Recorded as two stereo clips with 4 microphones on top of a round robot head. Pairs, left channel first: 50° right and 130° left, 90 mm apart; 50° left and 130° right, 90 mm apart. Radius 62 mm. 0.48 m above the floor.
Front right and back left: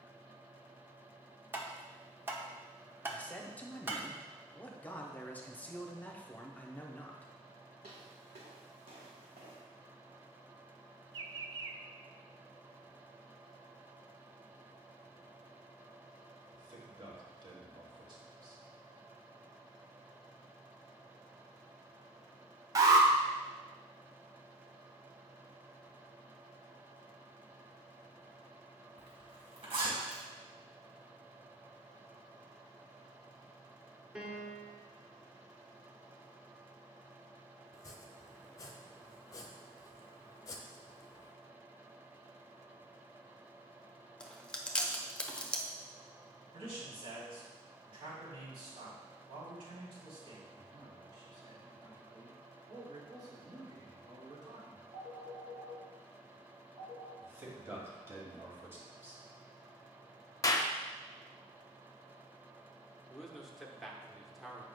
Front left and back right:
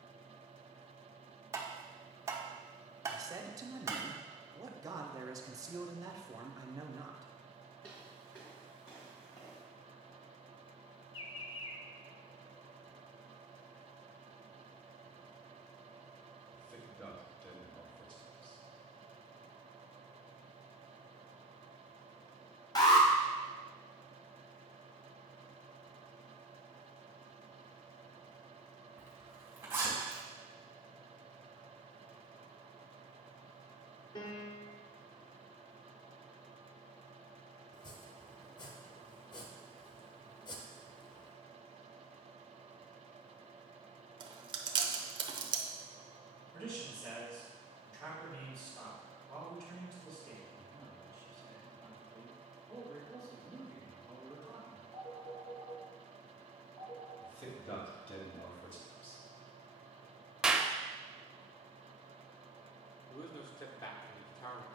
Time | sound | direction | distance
1.5 | tapping | 170° right | 0.9 m
3.1 | a man speaking | 110° right | 0.9 m
7.8 | footsteps | 125° left | 2.5 m
11.1 | a bird | 85° left | 0.5 m
16.5 | a man speaking | 120° left | 2.0 m
22.8 | an alarm | 85° left | 1.0 m
29.0 | a zipper | 160° left | 2 m
34.1 | a piano | 55° left | 1.2 m
37.7 | chopping | 5° left | 0.7 m
44.2 | chewing | 125° right | 0.8 m
46.5 | a man speaking | 125° left | 2.5 m
50.5 | a man speaking | 170° left | 2.5 m
54.9 | a phone ringing | 105° left | 2.5 m
57.2 | a man speaking | 70° left | 2.5 m
60.4 | a clap | 55° right | 0.7 m
63.1 | a man speaking | 45° left | 1.2 m